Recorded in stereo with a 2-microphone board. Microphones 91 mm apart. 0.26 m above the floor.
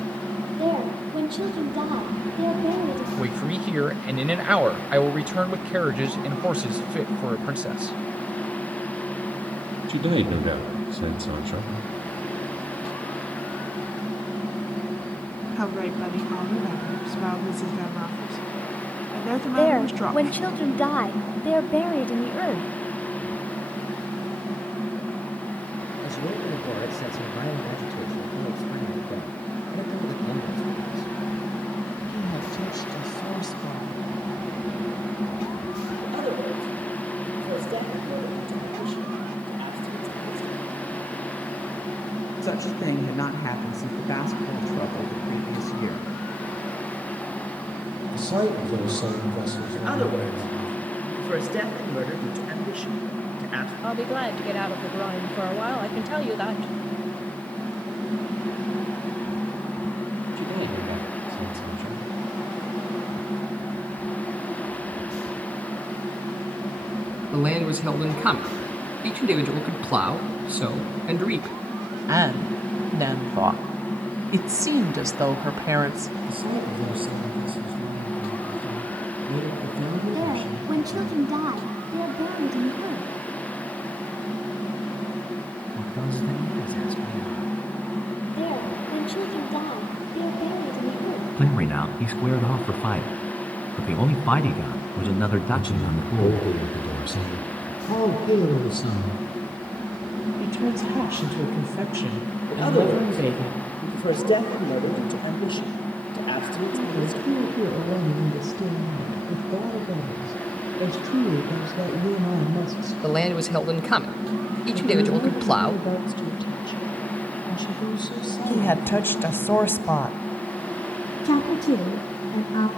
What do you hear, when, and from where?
0.6 s a woman speaking: 60° right (ahead or behind), 6.5 m
3.2 s a man speaking: 10° right (ahead or behind), 0.9 m
9.9 s a man speaking: 75° right (ahead or behind), 3.5 m
15.6 s a woman speaking: centre (ahead or behind), 2 m
19.6 s a woman speaking: 15° left (ahead or behind), 0.9 m
26.0 s a man speaking: 40° left (ahead or behind), 4 m
32.1 s a woman speaking: 45° left (ahead or behind), 8.5 m
36.0 s a man speaking: 70° right (ahead or behind), 8 m
42.4 s a woman speaking: 35° left (ahead or behind), 4.5 m
48.1 s a man speaking: 50° right (ahead or behind), 7.5 m
49.8 s a man speaking: 10° right (ahead or behind), 4 m
53.8 s a woman speaking: 5° right (ahead or behind), 1.3 m
60.4 s a man speaking: 75° right (ahead or behind), 6 m
67.3 s a man speaking: 15° right (ahead or behind), 3 m
72.1 s a woman speaking: 35° right (ahead or behind), 1.3 m
76.3 s a man speaking: 70° right (ahead or behind), 6 m
80.1 s a woman speaking: 40° right (ahead or behind), 2.5 m
85.8 s a man speaking: 15° left (ahead or behind), 2.5 m
88.4 s a woman speaking: 80° left, 6 m
91.4 s a man speaking: 15° left (ahead or behind), 3 m
95.5 s a man speaking: 65° left (ahead or behind), 3 m
100.4 s a woman speaking: 25° right (ahead or behind), 6 m
102.5 s a man speaking: 60° left (ahead or behind), 5.5 m
106.7 s a woman speaking: 40° right (ahead or behind), 7 m
113.0 s a man speaking: 5° left (ahead or behind), 1.2 m
114.7 s a woman speaking: 50° left (ahead or behind), 7 m
118.5 s a woman speaking: 20° left (ahead or behind), 1.8 m
121.2 s a woman speaking: 65° left (ahead or behind), 2.5 m